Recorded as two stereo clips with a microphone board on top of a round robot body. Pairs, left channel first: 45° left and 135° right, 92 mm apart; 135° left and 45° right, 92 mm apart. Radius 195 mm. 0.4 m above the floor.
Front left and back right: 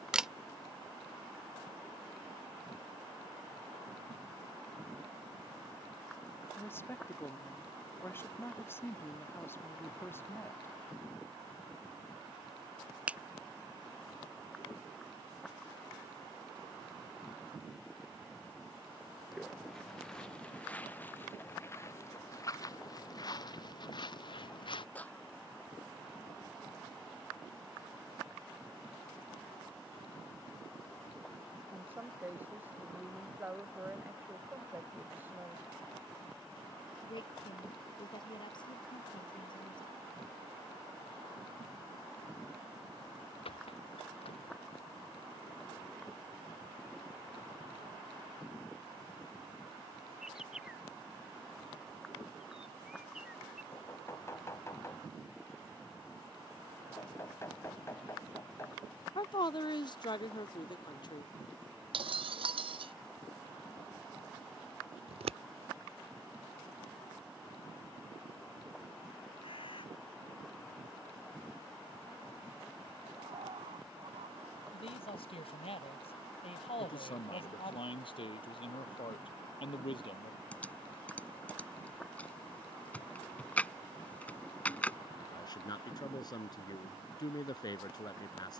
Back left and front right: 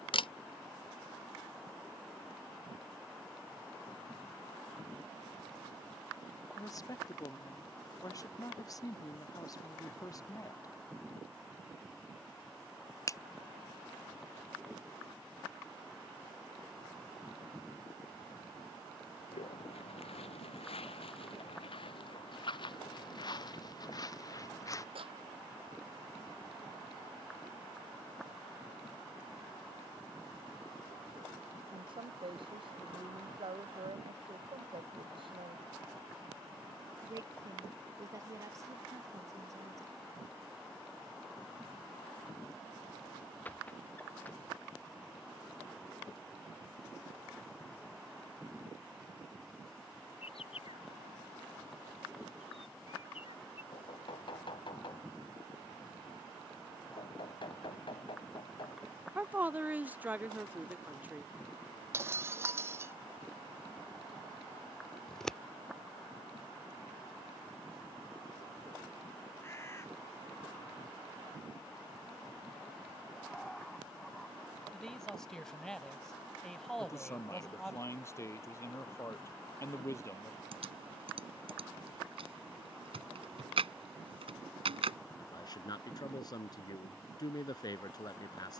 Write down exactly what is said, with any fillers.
A respectable man, or I should not have seen him in the house where we first met. In some places, the blooming flowers were an actual contact with the snow. Lake Como is that we had absolute confidence in his answer. Her father is driving her through the country. These austere fanatics, a holiday but the sunlight of the flying stage was in her heart, and the wisdom of I should not be troublesome to you. Do me the favor to let me pass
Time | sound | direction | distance
0.1 | a camera shutter | 145° left | ?
6.6 | a woman speaking | 100° left | ?
13.1 | a finger snap | 160° left | ?
19.3 | footsteps | 135° left | ?
24.9 | a clap | 30° right | ?
31.7 | a woman speaking | 65° right | ?
37.0 | a woman speaking | 10° left | ?
43.5 | a squeak | 60° left | ?
50.2 | a bird | 140° left | ?
53.7 | knocking | 105° left | ?
59.1 | a woman speaking | 25° left | ?
61.9 | breaking glass | 110° right | ?
65.1 | scissors | 140° right | ?
69.4 | a bird | 70° left | ?
73.1 | laughter | 140° right | ?
74.7 | a man speaking | 50° left | ?
76.8 | a man speaking | 75° left | ?
80.5 | typing on a keyboard | 30° right | ?
85.2 | a man speaking | 90° left | ?